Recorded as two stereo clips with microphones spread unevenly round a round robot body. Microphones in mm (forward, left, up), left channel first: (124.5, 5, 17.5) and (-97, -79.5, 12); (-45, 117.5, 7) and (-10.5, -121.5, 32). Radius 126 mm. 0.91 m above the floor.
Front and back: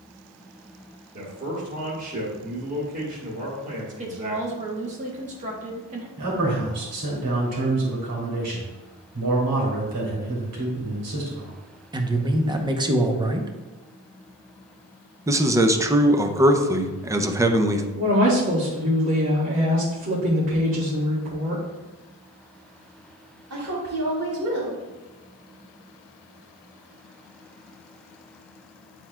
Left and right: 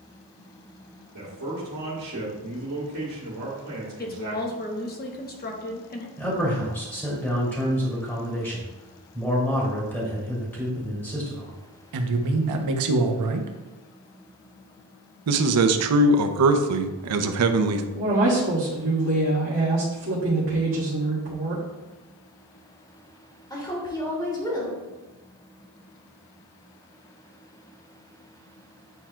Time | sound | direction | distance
1.1 | a man speaking | 105° right | 2 m
4.0 | a woman speaking | 140° left | 1.2 m
6.2 | a man speaking | straight behind | 3 m
11.9 | a man speaking | 85° right | 0.8 m
15.3 | a man speaking | 85° right | 0.6 m
17.9 | a woman speaking | 125° right | 1.8 m
23.5 | a woman speaking | 170° left | 2.5 m